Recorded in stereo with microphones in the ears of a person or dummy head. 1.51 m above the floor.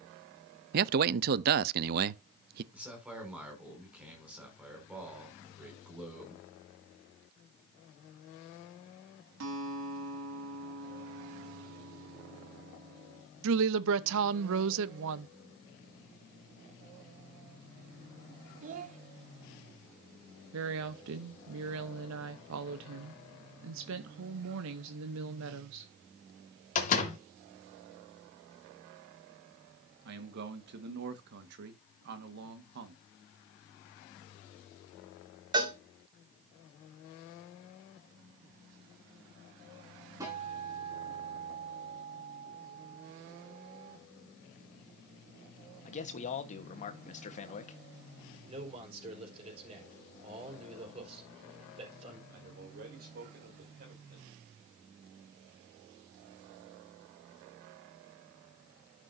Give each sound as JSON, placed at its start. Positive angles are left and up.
{"t": 0.7, "sound": "a man speaking", "side_deg": -50, "distance_m": 0.5}
{"t": 2.7, "sound": "a man speaking", "side_deg": -5, "distance_m": 5.0}
{"t": 9.4, "sound": "a guitar", "side_deg": -80, "distance_m": 2.5}
{"t": 13.4, "sound": "a woman speaking", "side_deg": -75, "distance_m": 0.8}
{"t": 18.6, "sound": "a child speaking", "side_deg": -40, "distance_m": 0.6}
{"t": 20.5, "sound": "a woman speaking", "side_deg": -65, "distance_m": 0.9}
{"t": 26.8, "sound": "a door slam", "side_deg": 40, "distance_m": 2.5}
{"t": 30.1, "sound": "a man speaking", "side_deg": -55, "distance_m": 1.3}
{"t": 35.5, "sound": "a cowbell", "side_deg": -20, "distance_m": 2.0}
{"t": 40.2, "sound": "a guitar", "side_deg": -15, "distance_m": 7.0}
{"t": 45.9, "sound": "a man speaking", "side_deg": 40, "distance_m": 1.2}
{"t": 48.5, "sound": "a man speaking", "side_deg": -35, "distance_m": 4.0}
{"t": 52.3, "sound": "a man speaking", "side_deg": -45, "distance_m": 5.0}